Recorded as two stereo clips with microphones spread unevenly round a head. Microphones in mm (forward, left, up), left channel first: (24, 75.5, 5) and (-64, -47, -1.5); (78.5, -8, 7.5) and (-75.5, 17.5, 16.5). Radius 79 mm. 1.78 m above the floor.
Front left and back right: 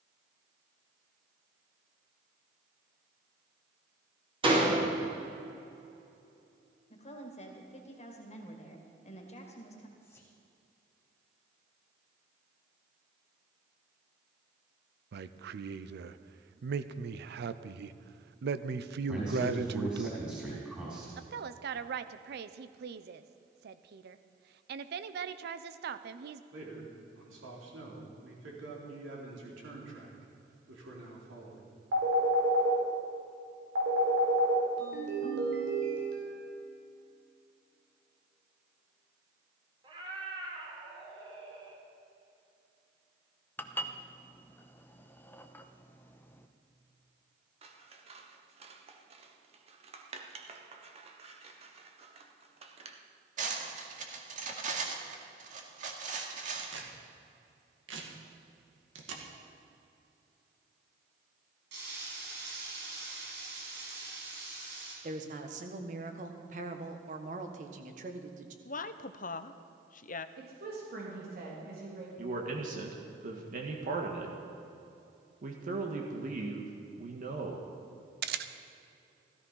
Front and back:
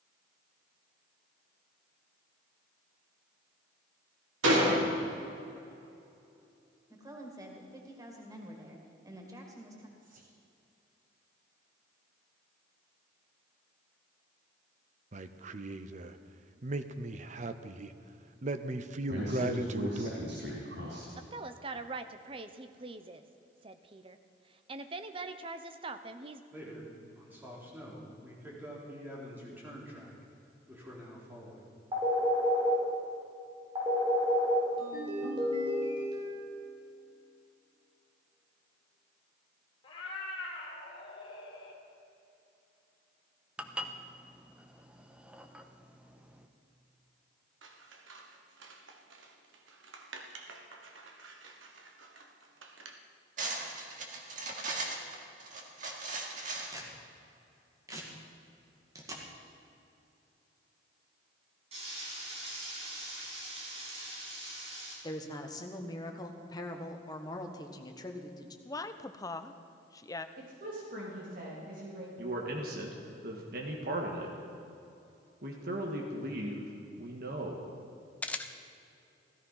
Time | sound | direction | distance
4.4 | a door slam | straight behind | 4 m
6.9 | a woman speaking | 100° left | 2 m
10.0 | whispering | 130° left | 0.9 m
15.1 | a man speaking | 140° right | 0.7 m
19.1 | a man speaking | 150° left | 4.5 m
21.2 | a woman speaking | 135° right | 0.8 m
26.5 | a man speaking | 110° right | 4 m
31.9 | a phone ringing | 130° right | 4 m
34.8 | a ringtone | 130° right | 3.5 m
39.8 | a cat meowing | 65° right | 2 m
43.6 | dishes clattering | 105° left | 0.8 m
47.6 | scissors | 175° right | 1.5 m
53.4 | cutlery clinking | 155° right | 1.9 m
56.6 | tearing paper | 120° right | 2 m
61.7 | frying | 135° right | 6 m
65.0 | a woman speaking | 80° right | 1.4 m
68.7 | a woman speaking | 60° left | 0.7 m
70.4 | a woman speaking | 150° right | 3.5 m
72.2 | a man speaking | 160° right | 1.7 m
78.2 | a camera shutter | 90° right | 0.7 m